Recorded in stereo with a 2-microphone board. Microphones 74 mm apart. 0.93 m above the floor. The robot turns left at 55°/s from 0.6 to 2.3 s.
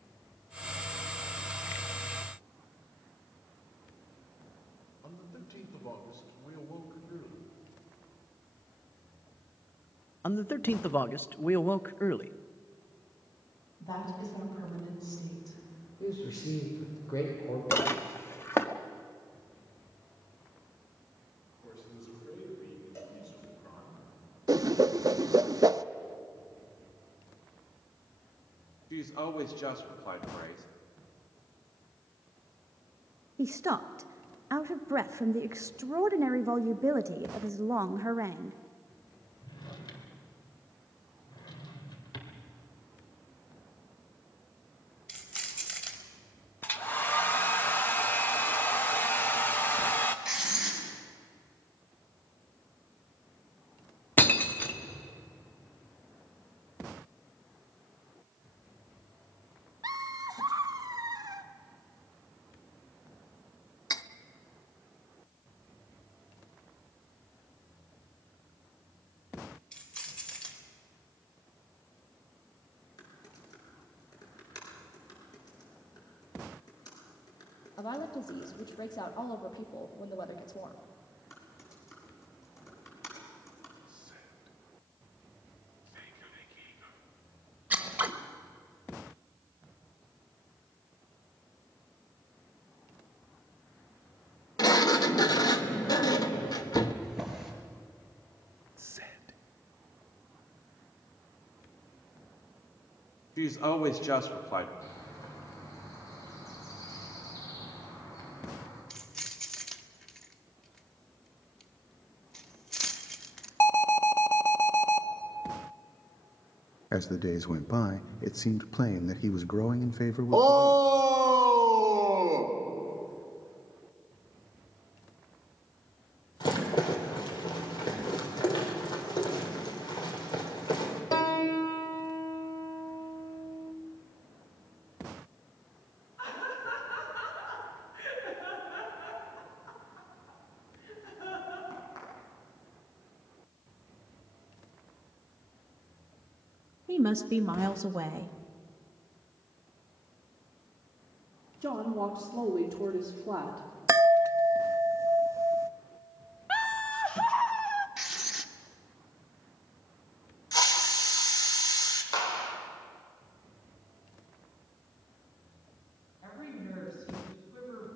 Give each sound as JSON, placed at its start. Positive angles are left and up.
{"t": 5.0, "sound": "a man speaking", "side_deg": 45, "distance_m": 4.0}
{"t": 10.2, "sound": "a man speaking", "side_deg": 30, "distance_m": 0.6}
{"t": 13.8, "sound": "a woman speaking", "side_deg": 60, "distance_m": 7.0}
{"t": 16.0, "sound": "a man speaking", "side_deg": 55, "distance_m": 3.0}
{"t": 17.7, "sound": "dishes clattering", "side_deg": 35, "distance_m": 1.1}
{"t": 21.6, "sound": "a man speaking", "side_deg": 50, "distance_m": 7.0}
{"t": 22.9, "sound": "a cowbell", "side_deg": 40, "distance_m": 5.0}
{"t": 24.5, "sound": "a whoosh", "side_deg": -55, "distance_m": 0.5}
{"t": 28.9, "sound": "a woman speaking", "side_deg": 60, "distance_m": 1.9}
{"t": 33.4, "sound": "a woman speaking", "side_deg": -40, "distance_m": 0.7}
{"t": 39.4, "sound": "a drawer", "side_deg": 70, "distance_m": 2.5}
{"t": 45.1, "sound": "keys jangling", "side_deg": 20, "distance_m": 3.5}
{"t": 46.6, "sound": "a hair dryer", "side_deg": 25, "distance_m": 1.1}
{"t": 50.2, "sound": "writing", "side_deg": -5, "distance_m": 6.0}
{"t": 54.2, "sound": "breaking glass", "side_deg": 25, "distance_m": 1.0}
{"t": 59.8, "sound": "laughter", "side_deg": -60, "distance_m": 1.3}
{"t": 63.9, "sound": "cutlery clinking", "side_deg": 55, "distance_m": 0.6}
{"t": 69.7, "sound": "keys jangling", "side_deg": 15, "distance_m": 3.0}
{"t": 73.0, "sound": "typing on a keyboard", "side_deg": 60, "distance_m": 6.0}
{"t": 77.8, "sound": "a woman speaking", "side_deg": 65, "distance_m": 1.3}
{"t": 81.3, "sound": "typing on a keyboard", "side_deg": 40, "distance_m": 6.0}
{"t": 83.9, "sound": "whispering", "side_deg": -15, "distance_m": 2.5}
{"t": 85.8, "sound": "whispering", "side_deg": -25, "distance_m": 3.5}
{"t": 87.7, "sound": "scissors", "side_deg": -20, "distance_m": 1.5}
{"t": 94.6, "sound": "a sliding door", "side_deg": 60, "distance_m": 1.2}
{"t": 97.0, "sound": "a drawer", "side_deg": -5, "distance_m": 4.0}
{"t": 98.8, "sound": "whispering", "side_deg": -35, "distance_m": 0.7}
{"t": 103.4, "sound": "a woman speaking", "side_deg": 50, "distance_m": 1.7}
{"t": 104.8, "sound": "a bird", "side_deg": 45, "distance_m": 6.5}
{"t": 108.9, "sound": "keys jangling", "side_deg": 5, "distance_m": 1.3}
{"t": 113.6, "sound": "an alarm", "side_deg": 35, "distance_m": 1.1}
{"t": 116.9, "sound": "a man speaking", "side_deg": 50, "distance_m": 0.6}
{"t": 120.3, "sound": "a shout", "side_deg": -45, "distance_m": 1.7}
{"t": 126.4, "sound": "a rattle", "side_deg": 80, "distance_m": 3.0}
{"t": 131.1, "sound": "a piano", "side_deg": 65, "distance_m": 1.4}
{"t": 136.2, "sound": "laughter", "side_deg": 40, "distance_m": 9.0}
{"t": 141.7, "sound": "a crack", "side_deg": 55, "distance_m": 9.0}
{"t": 146.9, "sound": "a woman speaking", "side_deg": -35, "distance_m": 0.8}
{"t": 151.6, "sound": "a woman speaking", "side_deg": -30, "distance_m": 2.0}
{"t": 153.9, "sound": "a chime", "side_deg": -40, "distance_m": 0.6}
{"t": 156.5, "sound": "laughter", "side_deg": 15, "distance_m": 0.8}
{"t": 158.0, "sound": "writing", "side_deg": -5, "distance_m": 1.3}
{"t": 160.5, "sound": "a hiss", "side_deg": 60, "distance_m": 1.7}
{"t": 162.1, "sound": "a clap", "side_deg": 55, "distance_m": 3.5}
{"t": 166.2, "sound": "a woman speaking", "side_deg": 90, "distance_m": 6.0}